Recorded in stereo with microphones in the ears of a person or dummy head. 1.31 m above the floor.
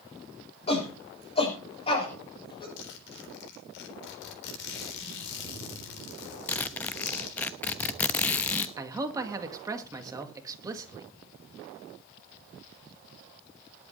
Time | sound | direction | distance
0.7 | a shout | 40° left (ahead or behind) | 4.5 m
2.8 | a zipper | 65° left (ahead or behind) | 4 m
6.5 | a zipper | 10° left (ahead or behind) | 1.0 m
8.8 | a man speaking | 20° right (ahead or behind) | 1.8 m